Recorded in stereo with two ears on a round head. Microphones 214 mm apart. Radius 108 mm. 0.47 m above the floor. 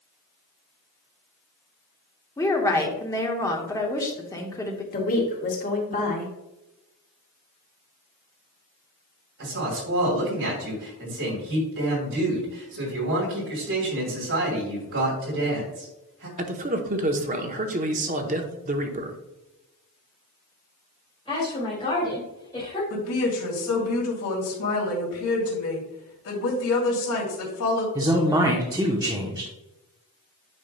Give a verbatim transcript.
We are right and they are wrong, but I wish the thing could have been. The week was going by. I saw a squaw looking at you and saying, "Heap damn dude. So if you want to keep your station in society, you've got to dance." At the foot of Pluto's throne, Hercules saw Death the Reaper. As for my garden, it hurt. But Beatrice, so beautiful and smiling, appeared to me, that with the other sights that followed... His own mind, too, changed.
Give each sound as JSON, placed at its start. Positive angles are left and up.
{"t": 2.4, "sound": "a woman speaking", "side_deg": 15, "distance_m": 1.0}
{"t": 4.9, "sound": "a woman speaking", "side_deg": 35, "distance_m": 1.3}
{"t": 9.4, "sound": "a woman speaking", "side_deg": -55, "distance_m": 3.0}
{"t": 16.4, "sound": "a man speaking", "side_deg": -35, "distance_m": 0.8}
{"t": 21.3, "sound": "a woman speaking", "side_deg": 25, "distance_m": 3.0}
{"t": 22.9, "sound": "a woman speaking", "side_deg": 65, "distance_m": 2.5}
{"t": 27.9, "sound": "a man speaking", "side_deg": -15, "distance_m": 0.8}